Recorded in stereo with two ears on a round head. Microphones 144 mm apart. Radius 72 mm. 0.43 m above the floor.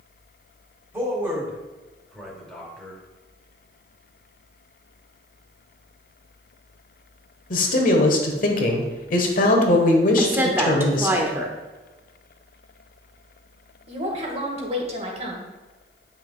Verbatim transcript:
"Forward!" cried the doctor. The stimulus to thinking is found when we wish to determine the... I said that to quiet her. You won't have long to wait till I come.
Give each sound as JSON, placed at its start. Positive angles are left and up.
{"t": 0.9, "sound": "a man speaking", "side_deg": -20, "distance_m": 2.0}
{"t": 7.5, "sound": "a man speaking", "side_deg": 55, "distance_m": 1.4}
{"t": 10.2, "sound": "a woman speaking", "side_deg": -15, "distance_m": 1.1}
{"t": 13.9, "sound": "a woman speaking", "side_deg": -40, "distance_m": 1.8}